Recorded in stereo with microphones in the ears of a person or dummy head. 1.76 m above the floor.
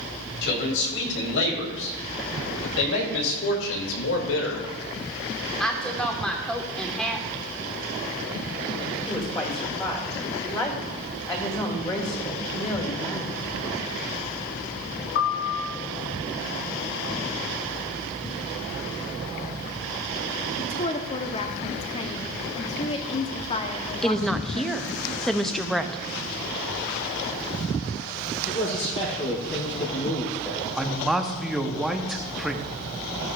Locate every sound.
0.4 s a man speaking: 65° left (ahead or behind), 4 m; by 4.7 s 80° left, 2.5 m
5.6 s a woman speaking: 5° left (ahead or behind), 1.6 m
9.1 s a woman speaking: 25° left (ahead or behind), 3 m
15.2 s a piano: 55° left (ahead or behind), 1.6 m
20.6 s a woman speaking: 35° left (ahead or behind), 1.2 m
24.0 s a woman speaking: 5° left (ahead or behind), 0.7 m
28.4 s a man speaking: 55° left (ahead or behind), 4 m
30.8 s a man speaking: centre (ahead or behind), 1.0 m